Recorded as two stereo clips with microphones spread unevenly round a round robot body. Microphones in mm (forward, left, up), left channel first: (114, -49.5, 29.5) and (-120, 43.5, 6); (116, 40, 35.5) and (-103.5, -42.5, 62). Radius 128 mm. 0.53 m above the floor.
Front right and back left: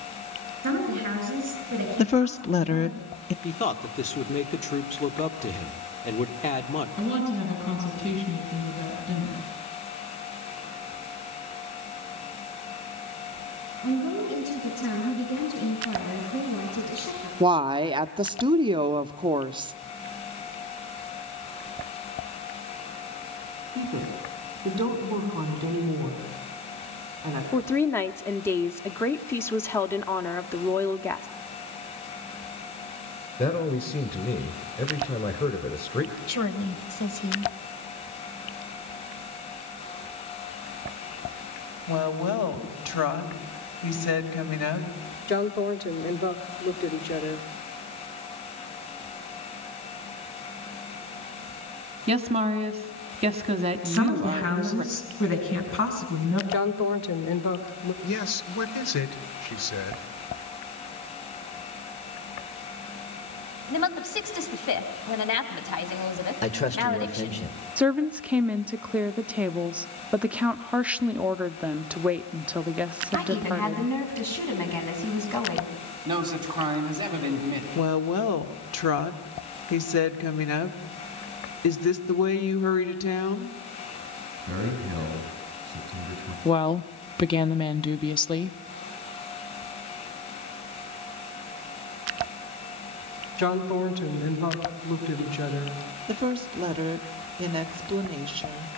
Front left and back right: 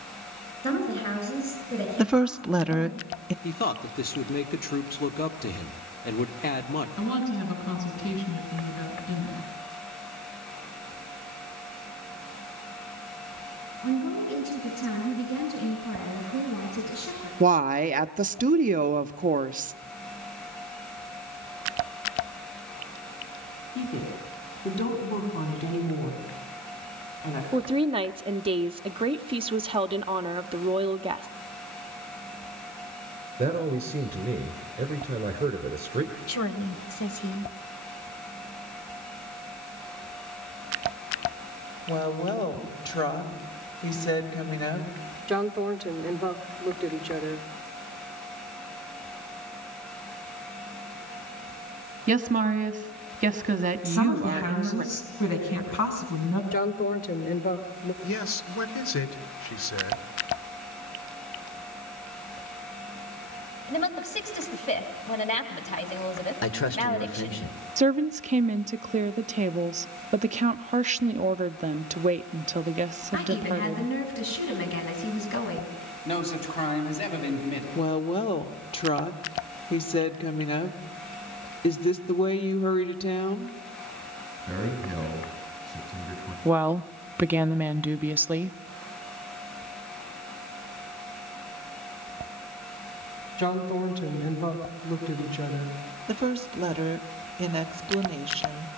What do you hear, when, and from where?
0.6 s a woman speaking: 100° left, 7 m
2.0 s a woman speaking: 60° right, 0.6 m
3.4 s a man speaking: 35° left, 1.4 m
7.0 s a woman speaking: 45° left, 8 m
13.8 s a woman speaking: 5° left, 7 m
17.4 s a woman speaking: 175° right, 0.6 m
23.8 s a woman speaking: 85° left, 4.5 m
27.5 s a woman speaking: 105° right, 0.9 m
33.4 s a man speaking: 90° right, 2 m
36.3 s a woman speaking: 5° left, 2 m
41.9 s a woman speaking: 50° right, 3 m
45.3 s a woman speaking: 65° right, 1.5 m
52.1 s a woman speaking: 170° left, 1.4 m
53.9 s a woman speaking: 20° left, 5.5 m
56.5 s a woman speaking: 25° right, 2 m
58.0 s a man speaking: 5° left, 1.7 m
63.7 s a woman speaking: 40° right, 3 m
66.4 s a man speaking: 45° left, 1.8 m
67.8 s a woman speaking: 140° right, 0.7 m
73.1 s a woman speaking: 60° left, 5.5 m
76.0 s a man speaking: 85° left, 4 m
77.8 s a woman speaking: 35° right, 1.5 m
84.5 s a man speaking: 110° left, 5 m
86.5 s a woman speaking: 70° right, 0.6 m
93.4 s a woman speaking: 50° right, 4 m
96.1 s a woman speaking: 155° left, 1.0 m